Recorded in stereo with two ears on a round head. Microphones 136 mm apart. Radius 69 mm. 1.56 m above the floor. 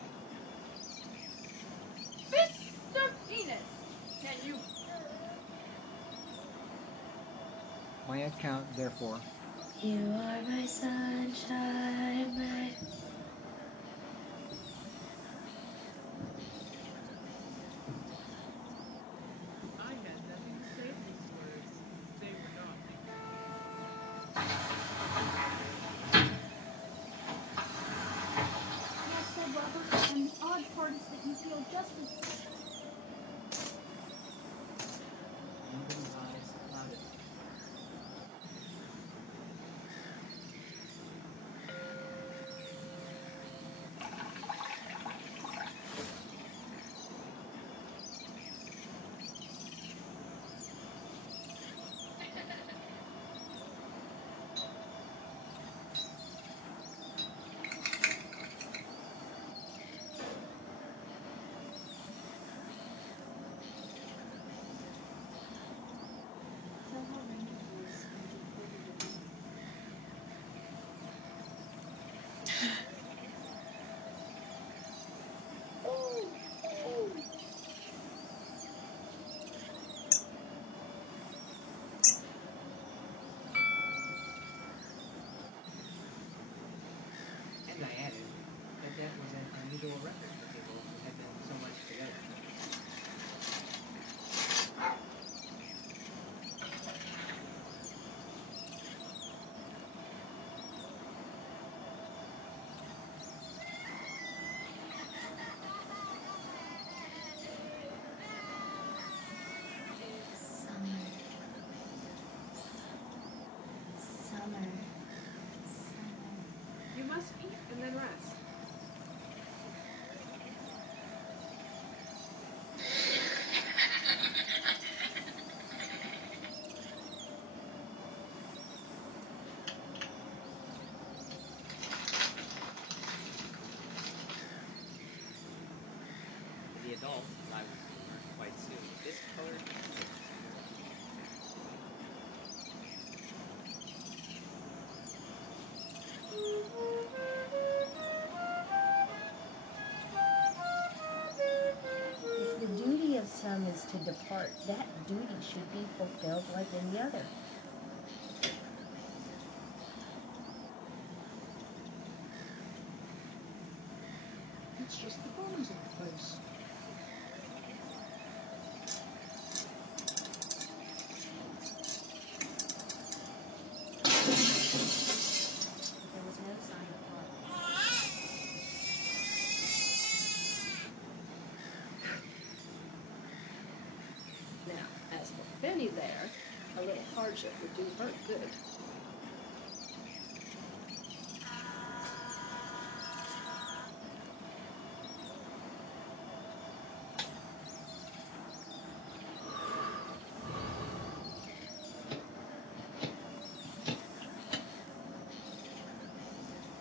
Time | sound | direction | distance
2.3 | a shout | 10° right (ahead or behind) | 2.0 m
4.9 | a child speaking | 50° right (ahead or behind) | 3.5 m
8.1 | a man speaking | 10° left (ahead or behind) | 0.6 m
9.6 | singing | centre (ahead or behind) | 1.1 m
12.8 | footsteps | 10° right (ahead or behind) | 1.7 m
19.8 | a woman speaking | 75° right (ahead or behind) | 0.7 m
23.1 | a flute | 30° right (ahead or behind) | 1.1 m
24.4 | a sliding door | 20° right (ahead or behind) | 1.1 m
29.1 | a woman speaking | 35° right (ahead or behind) | 0.6 m
32.2 | a dropped coin | 15° right (ahead or behind) | 0.9 m
35.6 | a man speaking | 45° right (ahead or behind) | 1.9 m
41.7 | a clink | 10° left (ahead or behind) | 0.8 m
44.0 | dripping | centre (ahead or behind) | 1.2 m
45.8 | tearing paper | 5° left (ahead or behind) | 0.9 m
52.2 | laughter | 30° right (ahead or behind) | 3.5 m
54.6 | a clink | 45° right (ahead or behind) | 2 m
57.6 | a rattle | 75° right (ahead or behind) | 1.0 m
60.1 | a pop | 60° right (ahead or behind) | 2 m
66.9 | a woman speaking | 40° right (ahead or behind) | 2.5 m
69.0 | a dropped coin | 40° right (ahead or behind) | 2 m
72.5 | a gasp | 45° right (ahead or behind) | 1.5 m
75.8 | a bird | 10° right (ahead or behind) | 0.6 m
80.1 | hammering | 65° left (ahead or behind) | 0.6 m
83.5 | a bell | 10° right (ahead or behind) | 3 m
87.7 | a man speaking | 50° right (ahead or behind) | 1.5 m
92.6 | cutlery clinking | 25° left (ahead or behind) | 0.7 m
94.8 | a dog barking | 25° right (ahead or behind) | 2 m
96.6 | a splash | 45° right (ahead or behind) | 2.5 m
103.5 | crying | 70° right (ahead or behind) | 1.6 m
110.3 | whispering | centre (ahead or behind) | 2 m
116.9 | a woman speaking | 50° right (ahead or behind) | 1.0 m
122.8 | laughter | 75° right (ahead or behind) | 0.9 m
129.7 | crushing | 50° right (ahead or behind) | 3 m
131.7 | crumpling | 70° right (ahead or behind) | 1.7 m
136.7 | a man speaking | 55° left (ahead or behind) | 0.6 m
139.6 | a pop | 75° right (ahead or behind) | 0.6 m
146.3 | a flute | 30° right (ahead or behind) | 0.7 m
152.4 | a woman speaking | 20° left (ahead or behind) | 0.5 m
158.4 | a piano | 45° right (ahead or behind) | 0.8 m
164.8 | a man speaking | 30° right (ahead or behind) | 1.6 m
168.9 | tapping | 25° right (ahead or behind) | 0.6 m
174.0 | breaking glass | 30° right (ahead or behind) | 1.1 m
176.0 | a woman speaking | 15° right (ahead or behind) | 0.8 m
177.4 | a baby crying | 40° right (ahead or behind) | 1.1 m
182.0 | breathing | 55° right (ahead or behind) | 2.5 m
184.7 | a woman speaking | 45° left (ahead or behind) | 0.7 m
191.4 | singing | 15° left (ahead or behind) | 0.5 m
197.2 | breaking glass | 10° right (ahead or behind) | 2.5 m
199.1 | breathing | 65° right (ahead or behind) | 1.8 m
202.1 | ticking | 30° right (ahead or behind) | 2.0 m